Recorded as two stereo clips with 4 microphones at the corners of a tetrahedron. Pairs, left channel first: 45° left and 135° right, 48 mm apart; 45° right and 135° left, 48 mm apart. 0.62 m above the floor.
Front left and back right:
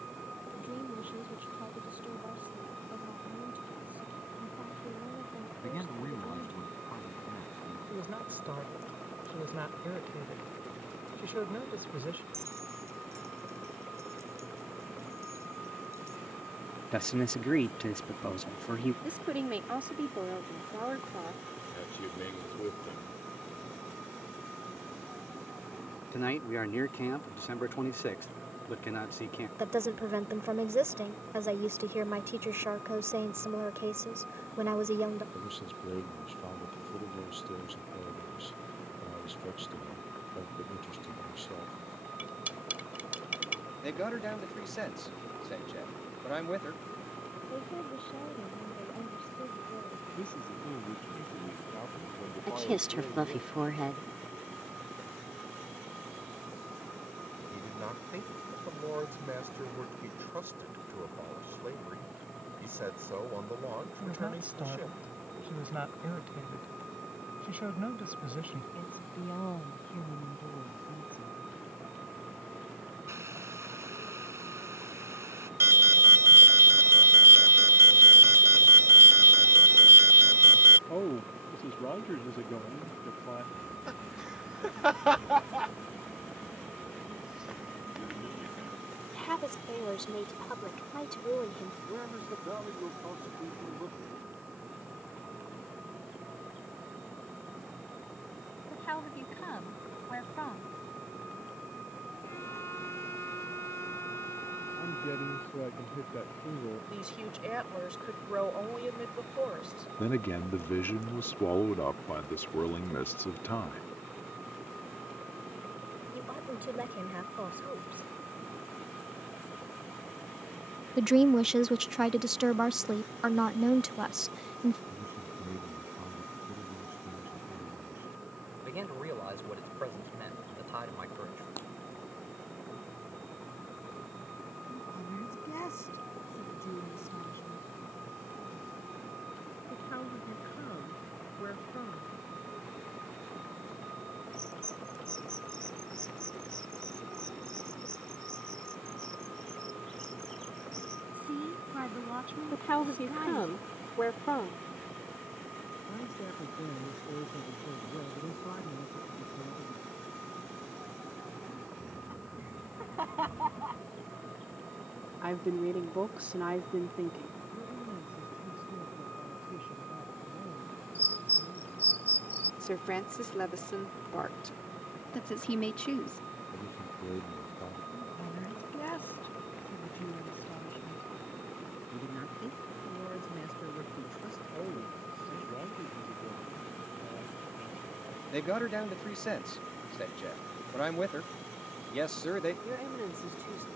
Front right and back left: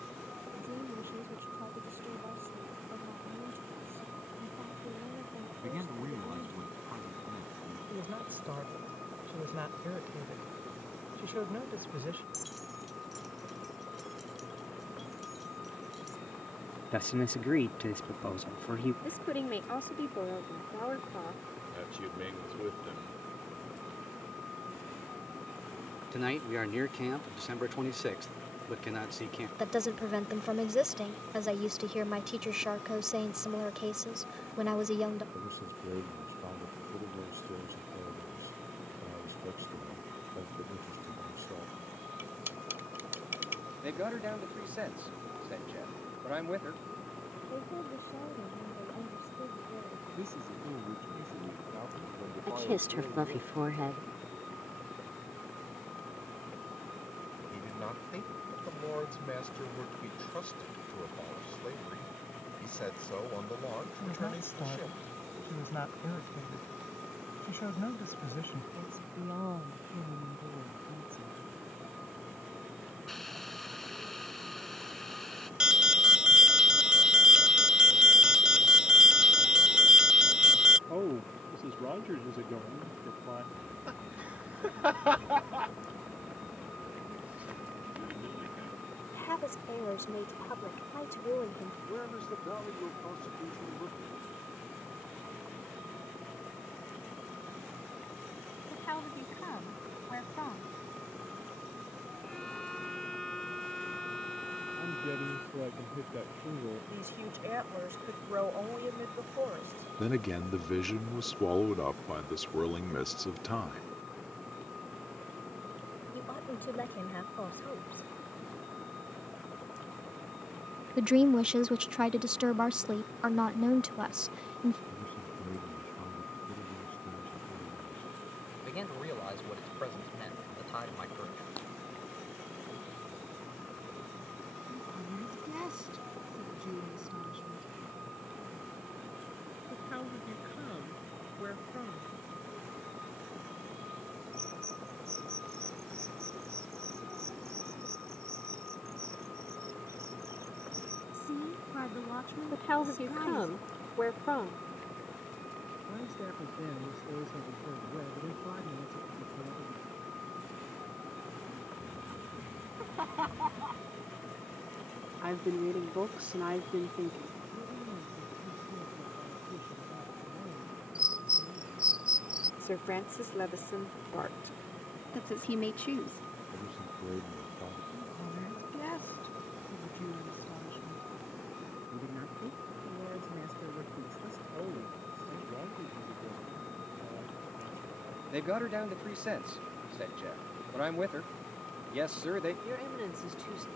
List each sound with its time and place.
0.5 s a woman speaking: 170° left
5.6 s a man speaking: 85° left
7.9 s a woman speaking: straight behind
12.3 s keys jangling: 135° right
16.9 s a man speaking: 15° right
19.0 s a woman speaking: 85° right
21.7 s a man speaking: 75° left
26.1 s a man speaking: 40° left
29.6 s a woman speaking: 145° right
35.3 s a man speaking: 135° left
42.2 s cutlery clinking: 175° left
43.8 s a man speaking: 125° left
47.5 s a woman speaking: 20° right
50.1 s a man speaking: 110° left
52.5 s a woman speaking: 160° left
57.5 s a man speaking: 105° right
64.0 s a woman speaking: 80° right
68.8 s a woman speaking: 95° left
73.1 s a hiss: 130° right
75.6 s an alarm: 150° right
80.9 s a man speaking: 85° left
83.5 s laughter: 165° left
89.1 s a woman speaking: 25° right
91.9 s a man speaking: 100° right
98.7 s a woman speaking: 5° right
102.2 s a violin: 35° left
104.8 s a man speaking: 90° left
106.9 s a woman speaking: 160° left
110.0 s a man speaking: 40° left
116.1 s a woman speaking: 85° right
121.0 s a woman speaking: 170° left
124.9 s a man speaking: 105° right
128.6 s a man speaking: 105° right
131.6 s breaking glass: 10° left
134.7 s a woman speaking: 65° left
139.7 s a woman speaking: 45° left
144.3 s a bird: 120° left
151.1 s a woman speaking: 80° right
152.5 s a woman speaking: 10° left
155.9 s a man speaking: 50° left
161.8 s laughter: 175° right
165.2 s a woman speaking: 175° right
167.5 s a woman speaking: 165° left
170.9 s a bird: 75° left
172.6 s a woman speaking: 20° right
175.1 s a woman speaking: 10° right
176.5 s a man speaking: 60° left
177.9 s a woman speaking: 5° left
181.9 s a man speaking: 150° left
184.5 s a man speaking: 165° left
188.3 s a man speaking: 105° left
192.6 s a woman speaking: 160° right